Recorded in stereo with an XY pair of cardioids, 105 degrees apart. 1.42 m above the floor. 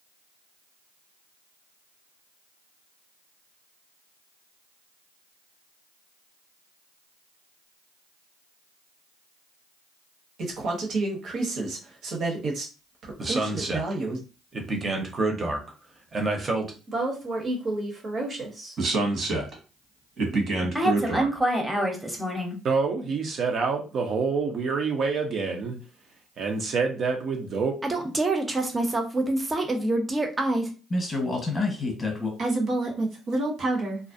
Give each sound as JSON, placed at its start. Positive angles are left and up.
{"t": 10.4, "sound": "a man speaking", "azimuth_deg": -65, "distance_m": 1.1}
{"t": 13.2, "sound": "a man speaking", "azimuth_deg": -30, "distance_m": 0.8}
{"t": 16.9, "sound": "a woman speaking", "azimuth_deg": -45, "distance_m": 0.8}
{"t": 18.8, "sound": "a man speaking", "azimuth_deg": -55, "distance_m": 1.1}
{"t": 20.8, "sound": "a woman speaking", "azimuth_deg": -5, "distance_m": 0.8}
{"t": 22.6, "sound": "a man speaking", "azimuth_deg": -55, "distance_m": 0.5}
{"t": 27.8, "sound": "a woman speaking", "azimuth_deg": -20, "distance_m": 0.6}
{"t": 30.9, "sound": "a man speaking", "azimuth_deg": 25, "distance_m": 1.0}
{"t": 32.4, "sound": "a woman speaking", "azimuth_deg": -60, "distance_m": 1.2}